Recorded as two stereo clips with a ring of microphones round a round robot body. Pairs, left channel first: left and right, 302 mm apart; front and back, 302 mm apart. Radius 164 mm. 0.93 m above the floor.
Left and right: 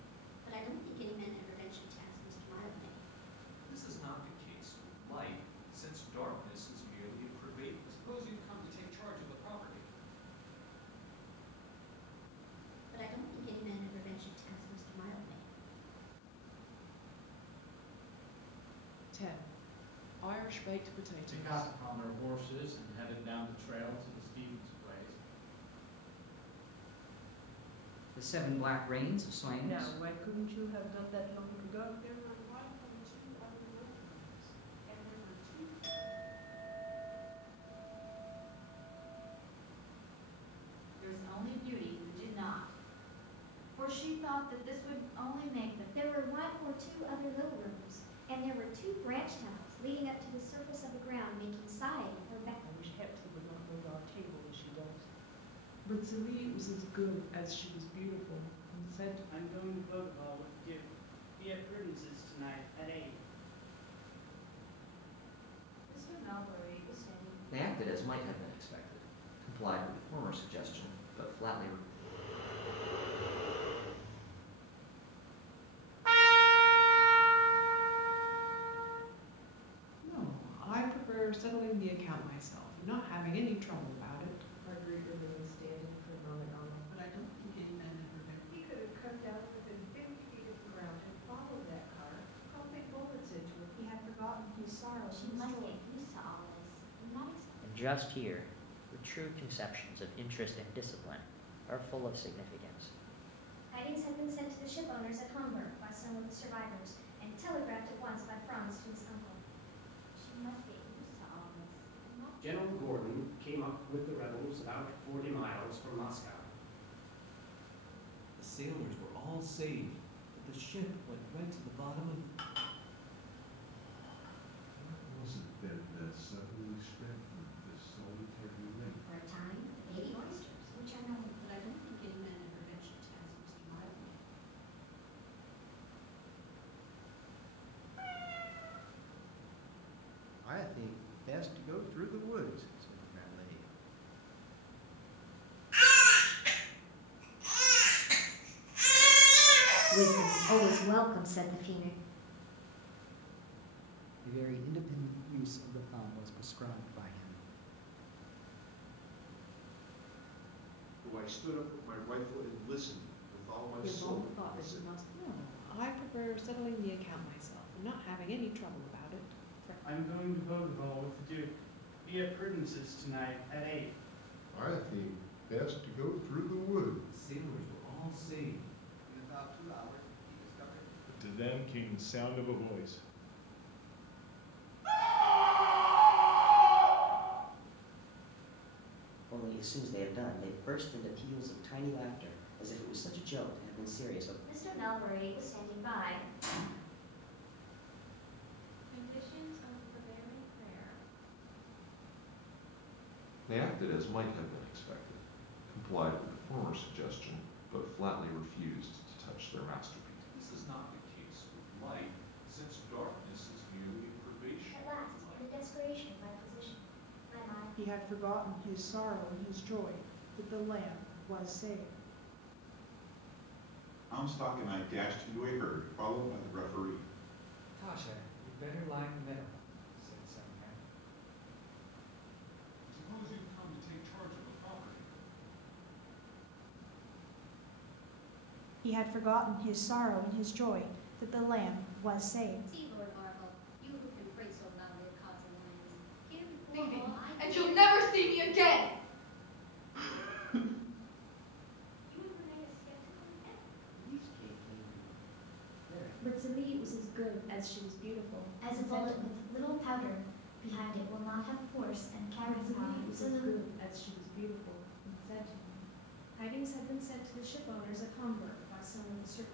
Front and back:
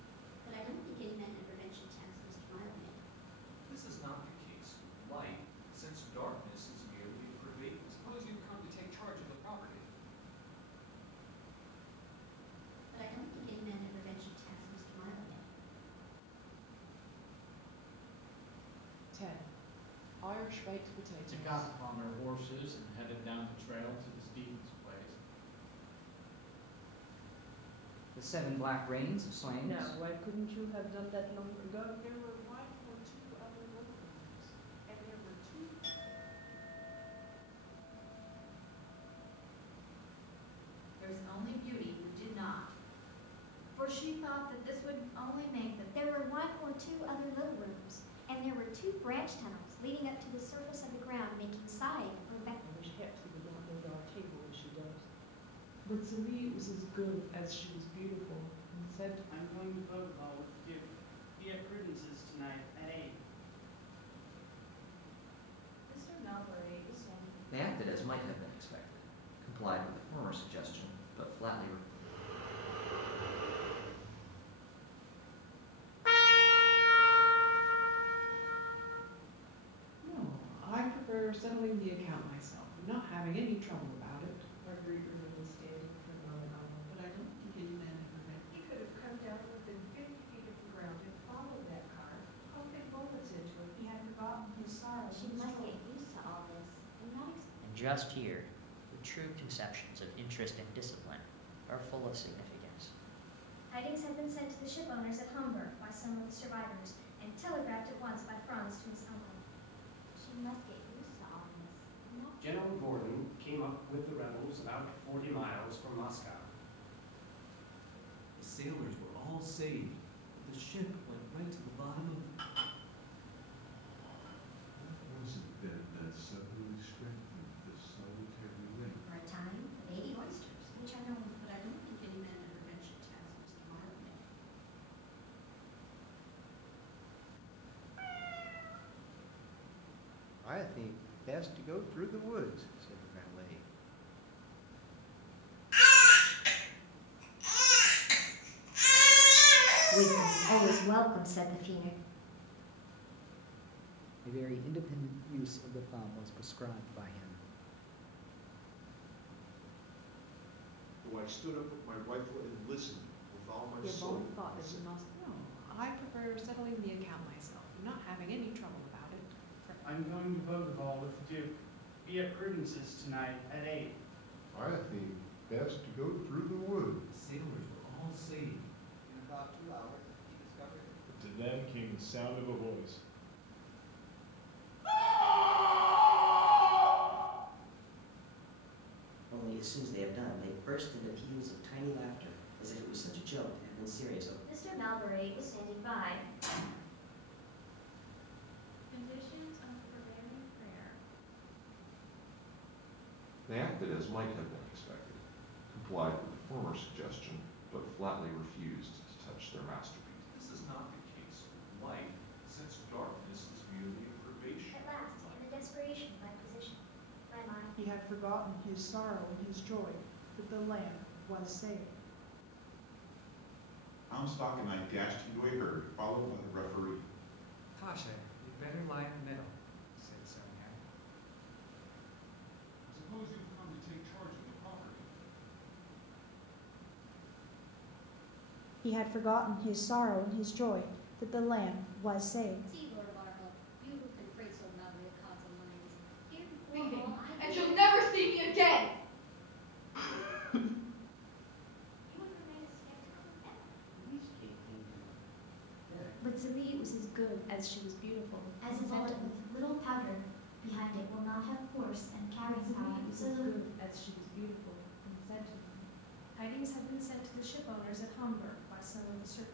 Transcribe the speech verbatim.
But I don't think any net intervention test was threatening. This is not the case with light, since darkness is merely a private. Suppose you come to take charge of the property. But I don't think any net intervention test was threatening. ten. Irish baked potatoes. They got upon their horses and headed down the trail to the Stevens place. The seven black rains of science. Now, why couldn't you have done that long ago? There were five point two other buildings, and there were two. There was only Beauty who did not, for she thought that this would only make the. There were one or two other little rooms, and there were two branch tunnels leading up to the surface of the ground, making sighing or back. I wish Hector would not hold our table as she does. But to me, it was as good as she was beautiful, and said, I'm going to protocol with Duke. He had Prudence's tonight at eight. Mister Mallory is standing. They acted as might have been expected, complied with the former suggestion, but flatly refused. No, I prefer settling the account myself. I'm not having any trouble about it. Marguerite remained standing for a moment alone. But I don't think any man intervened. He could have come down within fifty feet of the ground and followed that car, pumping bullets into it. He had forgotten his sorrow. She must get used to all this. And not expect. And just here, the true conceptions of interest and discipline are full of significance. Tidings have been sent to the ship owners at Hamburg by some of the survivors, and telegraphed at once by Franz to his uncle. She must get used to all this. Not General Gordon came up with the rebels about forty miles from Moscow. The sailors were all saved, but the ship went right to the bottom of. What was it then that suddenly strengthened this solitary ring? For a time, the baby oysters, which are known, but I don't think any man intervention test Mister Mildmay. I think best to go through the woods, said the valet. Wisdom is always welcome, said the phoenix. A very independent use of the thumb was prescribed by him. So I stood up with my rifle and listened with all my soul. Thought that you must know. I prefer settling the account myself and not having any trouble about it. I'm going to protocol with the Duke. Be at Prudence's tonight at eight. I think best to go through the woods. The sailors were all saved. In about two hours, he discovered it. But to them came the sound of a voice. Only as soon as they had done, they burst into peals of tiny laughter, as if it was such a joke to have been serious. Mister Mallory was standing by. Conditions of prevailing prayer. They acted as might have been expected, complied with the former suggestion, but flatly refused to touch their masterpiece. This is not the case with light, since darkness is merely a privation. At last, in the desperation of my position, my mind. He had forgotten his sorrow and his joy that the lamb was saved. Amstock and I dashed into a herd, followed by the referee. Tasha, you'd better lie in the middle, said Sonia. I suppose you've come to take charge of the property. He had forgotten his sorrow and his joy that the lamb was saved. See, Lord Arkle, you who can prate so loudly of cods and lions, here before all I. And you'll never see me again! You would remain a skeptical competitor. Louise Kay came to her. There. But to me it was as good as she was beautiful. As a bullet with little powder behind it will not have force and carrying power. But to me it was so as good as she was beautiful, and said to me. Tidings had been sent to the ship owners at Hamburg by some of the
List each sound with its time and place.
0.5 s a woman speaking: 110° left, 1.3 m
3.7 s a man speaking: 70° left, 1.4 m
7.8 s a man speaking: 40° right, 1.3 m
12.9 s a woman speaking: 145° left, 1.2 m
19.1 s a woman speaking: 105° left, 0.6 m
21.3 s a man speaking: 65° right, 1.8 m
28.2 s a man speaking: 75° left, 0.6 m
29.6 s a woman speaking: 110° right, 0.6 m
32.0 s a woman speaking: 90° right, 1.6 m
35.8 s a clink: 80° left, 2.5 m
41.0 s a woman speaking: 30° right, 1.7 m
46.0 s a woman speaking: 30° right, 0.9 m
52.6 s a woman speaking: 110° right, 1.0 m
55.9 s a woman speaking: 60° left, 0.7 m
59.3 s a man speaking: 25° left, 2.5 m
65.9 s a woman speaking: 55° left, 2.5 m
67.5 s a man speaking: 40° left, 0.5 m
71.9 s breathing: 155° left, 0.8 m
76.0 s a trumpet: 55° right, 0.6 m
80.0 s a woman speaking: 110° left, 1.0 m
84.6 s a woman speaking: 35° left, 2.5 m
86.9 s a woman speaking: 110° left, 1.3 m
88.5 s a woman speaking: 25° left, 2.5 m
93.8 s a woman speaking: 155° right, 1.5 m
95.1 s a woman speaking: 115° right, 1.2 m
97.6 s a man speaking: 175° left, 0.6 m
103.7 s a woman speaking: 15° right, 2 m
110.2 s a woman speaking: 45° right, 0.8 m
112.4 s a man speaking: 10° left, 1.8 m
118.4 s a man speaking: 150° right, 1.0 m
122.4 s dishes clattering: 75° left, 1.2 m
124.8 s a man speaking: 15° left, 1.4 m
129.1 s a woman speaking: 5° left, 2 m
131.4 s a woman speaking: 125° right, 2 m
138.0 s a cat meowing: 160° right, 0.8 m
140.4 s a man speaking: 95° right, 0.6 m
145.7 s a baby crying: 5° right, 1.1 m
149.9 s a woman speaking: 40° left, 0.6 m
154.2 s a man speaking: 95° right, 0.5 m
161.0 s a man speaking: 120° right, 1.2 m
163.8 s a woman speaking: 85° left, 0.6 m
165.1 s a woman speaking: 155° left, 0.7 m
169.8 s a man speaking: 15° left, 2.5 m
174.5 s a man speaking: 80° left, 0.8 m
177.1 s a man speaking: 30° left, 1.8 m
179.1 s a man speaking: 115° right, 1.6 m
181.1 s a man speaking: 115° left, 0.6 m
184.8 s a scream: 70° right, 0.9 m
189.3 s a man speaking: 160° left, 1.0 m
194.5 s a woman speaking: 50° left, 2 m
196.4 s a gunshot: 35° left, 2.5 m
198.9 s a woman speaking: 40° right, 1.0 m
203.5 s a man speaking: 90° left, 0.5 m
210.3 s a man speaking: 15° right, 1.6 m
214.7 s a woman speaking: 15° left, 2.5 m
217.8 s a woman speaking: 135° right, 0.9 m
224.1 s a man speaking: straight ahead, 1.7 m
227.8 s a man speaking: 20° right, 0.7 m
232.9 s a man speaking: 120° left, 1.6 m
238.8 s a woman speaking: 75° right, 0.5 m
242.7 s a woman speaking: 120° left, 1.4 m
246.7 s a shout: 70° left, 1.2 m
249.9 s laughter: 35° right, 0.7 m
252.1 s a woman speaking: 40° left, 3 m
253.9 s a man speaking: 30° left, 1.3 m
256.2 s a woman speaking: 20° right, 0.8 m
258.6 s a woman speaking: 45° left, 1.7 m
262.4 s a woman speaking: 40° left, 0.5 m
266.4 s a woman speaking: 25° left, 1.0 m